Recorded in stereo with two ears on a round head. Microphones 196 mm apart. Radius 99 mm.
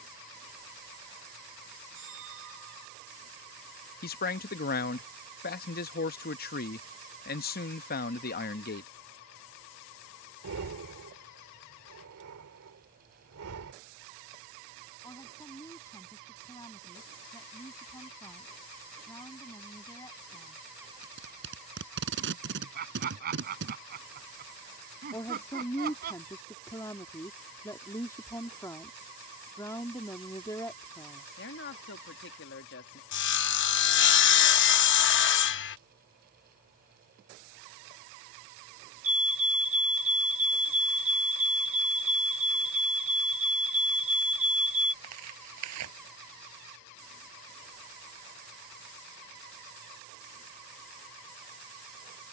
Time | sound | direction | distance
1.9 | a bell | 65° right (ahead or behind) | ?
4.0 | a man speaking | 40° left (ahead or behind) | ?
10.4 | breathing | 70° right (ahead or behind) | ?
15.0 | a woman speaking | 15° left (ahead or behind) | ?
21.0 | tape being pulled | 55° right (ahead or behind) | ?
22.8 | laughter | 40° right (ahead or behind) | ?
25.1 | a woman speaking | 15° left (ahead or behind) | ?
31.4 | a woman speaking | 55° left (ahead or behind) | ?
33.1 | sawing | 50° left (ahead or behind) | ?
39.0 | a fire alarm | 35° right (ahead or behind) | ?
45.0 | tearing paper | 80° right | ?